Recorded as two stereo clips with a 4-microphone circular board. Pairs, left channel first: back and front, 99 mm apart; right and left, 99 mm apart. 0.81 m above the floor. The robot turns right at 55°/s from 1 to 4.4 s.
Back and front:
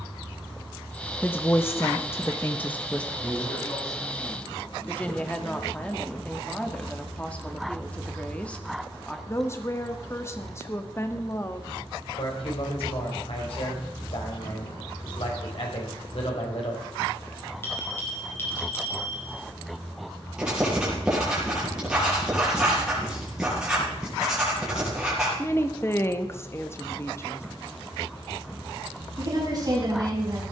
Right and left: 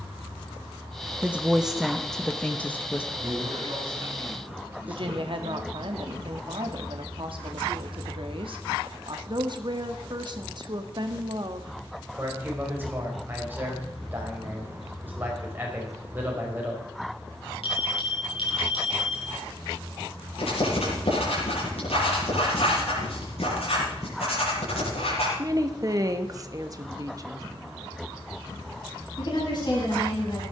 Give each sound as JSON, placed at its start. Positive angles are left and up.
{"t": 1.2, "sound": "a woman speaking", "azimuth_deg": 140, "distance_m": 0.9}
{"t": 3.1, "sound": "a man speaking", "azimuth_deg": 95, "distance_m": 7.5}
{"t": 4.9, "sound": "a woman speaking", "azimuth_deg": 105, "distance_m": 1.8}
{"t": 9.3, "sound": "a woman speaking", "azimuth_deg": 120, "distance_m": 1.6}
{"t": 12.2, "sound": "a man speaking", "azimuth_deg": 160, "distance_m": 5.0}
{"t": 17.6, "sound": "a bell", "azimuth_deg": -115, "distance_m": 5.5}
{"t": 20.4, "sound": "writing", "azimuth_deg": -85, "distance_m": 8.0}
{"t": 25.4, "sound": "a woman speaking", "azimuth_deg": 125, "distance_m": 1.2}
{"t": 29.2, "sound": "a woman speaking", "azimuth_deg": -50, "distance_m": 5.5}